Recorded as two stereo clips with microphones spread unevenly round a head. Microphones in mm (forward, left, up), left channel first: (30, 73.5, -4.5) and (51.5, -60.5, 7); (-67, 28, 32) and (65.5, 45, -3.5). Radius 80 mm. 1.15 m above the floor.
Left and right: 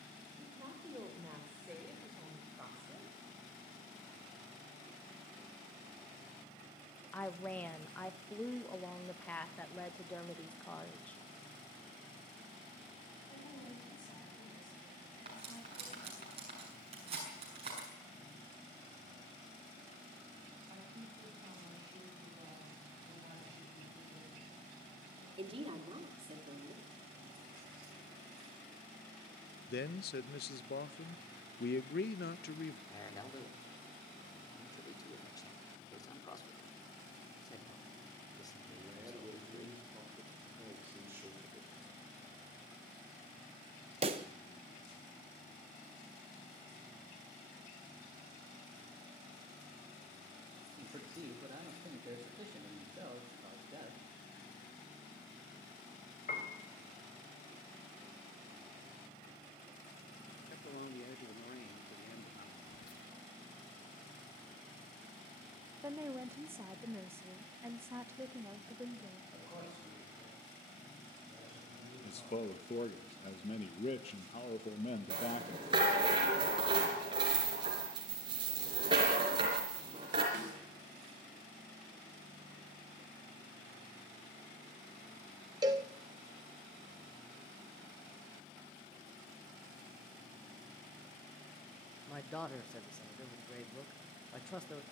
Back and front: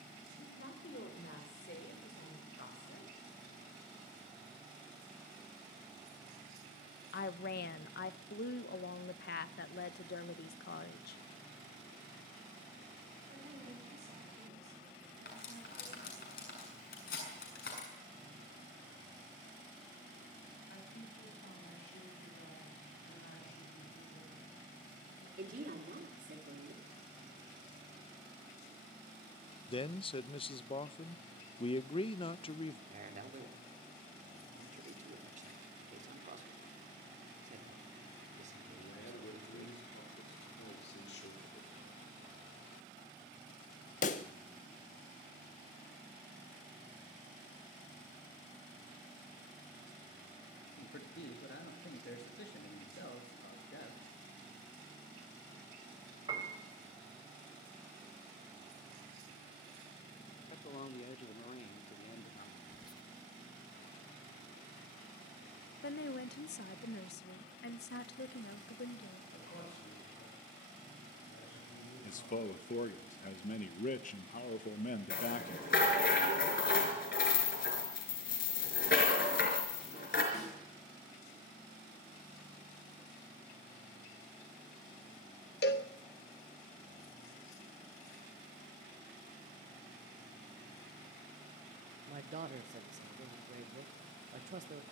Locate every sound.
0.4 s a woman speaking: 150° right, 5 m; by 3.1 s 175° right, 6.5 m
7.1 s a woman speaking: straight behind, 1.1 m
13.3 s a woman speaking: 45° left, 10 m
15.2 s cutlery clinking: 140° right, 7 m
20.7 s a woman speaking: 145° right, 9.5 m
25.4 s a woman speaking: 30° right, 3 m
29.7 s a man speaking: 135° left, 0.6 m
32.9 s a man speaking: 35° left, 3 m
38.7 s a man speaking: 160° right, 4 m
44.0 s a pop: 130° right, 1.2 m
50.6 s a man speaking: 150° right, 2 m
56.3 s a piano: 65° left, 4.5 m
60.5 s a man speaking: 140° left, 0.9 m
62.7 s whispering: 125° left, 1.9 m
65.8 s a woman speaking: 160° right, 0.8 m
69.3 s a man speaking: 175° right, 6.5 m
72.0 s a man speaking: 155° left, 0.9 m
75.1 s a rattle: 145° right, 4.5 m
80.3 s a snare drum: 125° right, 7.5 m
85.6 s a cowbell: 150° right, 1.2 m
92.1 s a man speaking: 20° left, 1.0 m